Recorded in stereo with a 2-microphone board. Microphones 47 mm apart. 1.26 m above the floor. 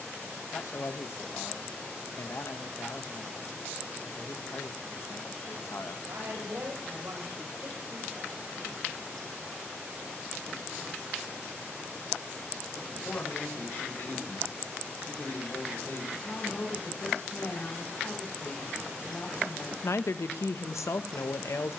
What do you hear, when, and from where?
0.5 s a man speaking: 65° left (ahead or behind), 1.2 m
6.1 s a woman speaking: 65° right (ahead or behind), 8 m
12.9 s a man speaking: 55° left (ahead or behind), 7 m
16.1 s a woman speaking: 40° left (ahead or behind), 7 m
19.8 s a woman speaking: 80° left, 0.9 m